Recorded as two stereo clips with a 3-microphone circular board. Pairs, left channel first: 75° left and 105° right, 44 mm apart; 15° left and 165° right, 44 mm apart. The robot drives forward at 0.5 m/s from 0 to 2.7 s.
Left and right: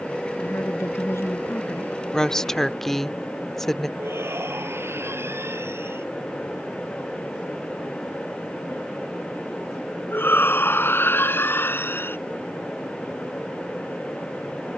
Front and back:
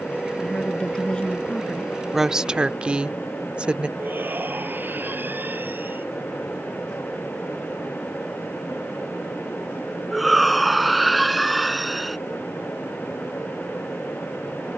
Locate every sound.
0.4 s a woman speaking: 80° left; by 2.0 s 90° left
2.1 s a woman speaking: 120° left; by 3.9 s 150° left
4.0 s a shout: 125° right
10.1 s a shout: 105° left